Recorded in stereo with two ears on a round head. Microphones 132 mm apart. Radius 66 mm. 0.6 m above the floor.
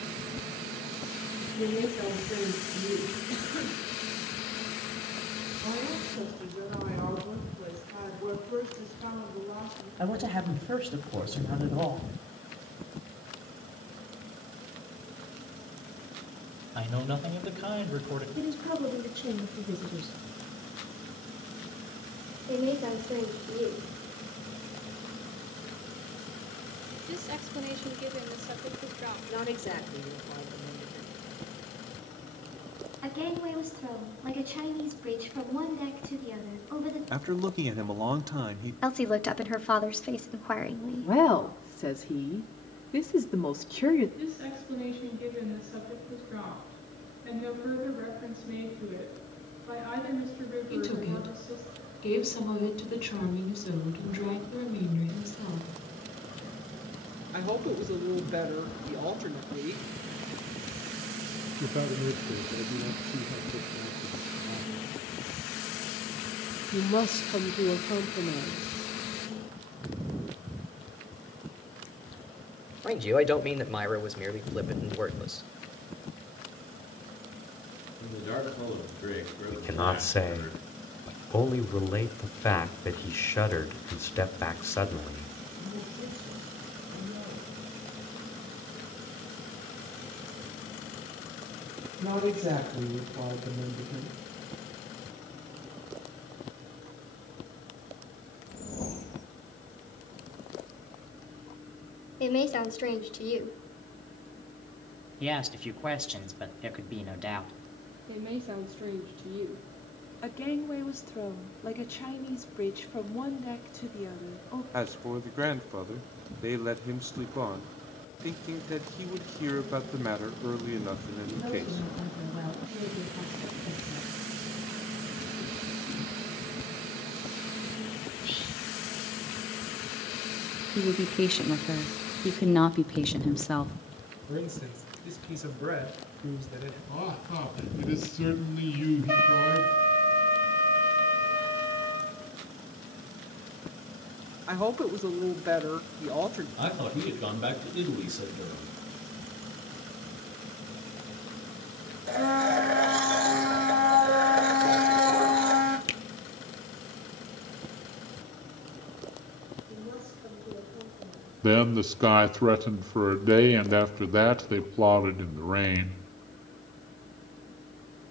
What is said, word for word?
Yes, I was very cute. My ancestors and I, our birthplace had where first is found the last. I want to have them first, of course, or not at all. I know nothing of the kind, recorded. It is probably the chamber for visitors. They may sound strange to you. This explanation given, the subject was dropped. Not exactly, replied the manager. A gangway was thrown, like a Chinese bridge, from one deck to the other, over the... After looking at him a long time, he... Elsie looked up in her father's face inquiringly. Well, says he, this is the most curious... This explanation given, the subject was dropped, and no further reference made to it by either Mister Rivers he took or his sister. Gave some of it to the charming Isolde, and drank the remainder himself. I hope it was a little better the alternate week. Without a newspaper, I do not see how such an accident could happen. You must come to a compromise. Mind you, I don't mean that Myra was merely flippant and wordless. From the dark hall of brick, we cannot say. Only relate the fact that he shuddered and stepped back suddenly. Almost senseless. I know. Not exactly, replied the mendicant. It may sound strange to you. He asked a few questions, but there could be no doubt. It may sound strange to you. A gangway was thrown, like a Chinese bridge, from one deck to the other. Oh. As for the grandfather, they let him sleep on, thinking that he would hear about the matter early enough in any Those case. Those who know Arthur well feel it impossible to think so. He would be patient with her. He could not be patient himself. For instance, this piece of bread proves that it... Ah, ah, it is certainly you, he cried. I hope it was a little better the alternate... I thought he had gone back to Italy, said Durham. Then the sky threatened for a day, and after that they plodded in the rain.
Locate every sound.
1.6 s a woman speaking: 15° left (ahead or behind), 10 m
3.3 s a cough: 30° left (ahead or behind), 3 m
5.6 s a woman speaking: 45° right (ahead or behind), 5.5 m
10.0 s a woman speaking: 35° right (ahead or behind), 2.5 m
16.8 s a man speaking: 40° right (ahead or behind), 3.5 m
18.4 s a woman speaking: 80° right, 4 m
22.5 s a woman speaking: 30° right (ahead or behind), 2.5 m
27.1 s a woman speaking: 55° right (ahead or behind), 1.3 m
29.3 s a woman speaking: 50° left (ahead or behind), 2.5 m
33.0 s a woman speaking: 15° right (ahead or behind), 5.5 m
37.1 s a man speaking: 25° right (ahead or behind), 0.7 m
38.8 s a woman speaking: 10° left (ahead or behind), 0.9 m
41.0 s a woman speaking: 20° left (ahead or behind), 1.0 m
44.2 s a woman speaking: 10° right (ahead or behind), 7.5 m
50.7 s a woman speaking: 40° left (ahead or behind), 5 m
57.3 s a woman speaking: 55° right (ahead or behind), 1.6 m
61.6 s a man speaking: 45° right (ahead or behind), 0.9 m
66.7 s a woman speaking: 35° left (ahead or behind), 0.8 m
72.8 s a man speaking: 5° right (ahead or behind), 1.5 m
78.0 s a man speaking: 30° left (ahead or behind), 7 m
79.5 s a man speaking: 20° left (ahead or behind), 1.3 m
85.5 s a man speaking: 25° left (ahead or behind), 9 m
92.0 s a woman speaking: 35° right (ahead or behind), 4.5 m
98.5 s a whoosh: 25° left (ahead or behind), 3 m
102.2 s a woman speaking: 55° left (ahead or behind), 1.3 m
105.2 s a man speaking: 5° right (ahead or behind), 1.3 m
108.1 s a woman speaking: 35° right (ahead or behind), 1.2 m
110.2 s a woman speaking: 15° left (ahead or behind), 1.1 m
114.7 s a man speaking: 20° right (ahead or behind), 0.8 m
121.3 s a woman speaking: 15° right (ahead or behind), 4 m
128.1 s whispering: 30° left (ahead or behind), 1.2 m
130.8 s a woman speaking: 5° left (ahead or behind), 0.8 m
134.3 s a man speaking: 70° right (ahead or behind), 4 m
136.9 s a man speaking: 55° left (ahead or behind), 4 m
139.1 s a trumpet: 15° right (ahead or behind), 3.5 m
144.5 s a woman speaking: 15° right (ahead or behind), 0.9 m
146.6 s a man speaking: 55° right (ahead or behind), 3.5 m
152.1 s a blender: 80° right, 1.7 m
155.9 s a finger snap: 25° left (ahead or behind), 0.7 m
159.7 s a woman speaking: 15° right (ahead or behind), 10 m
161.4 s a man speaking: 25° right (ahead or behind), 0.7 m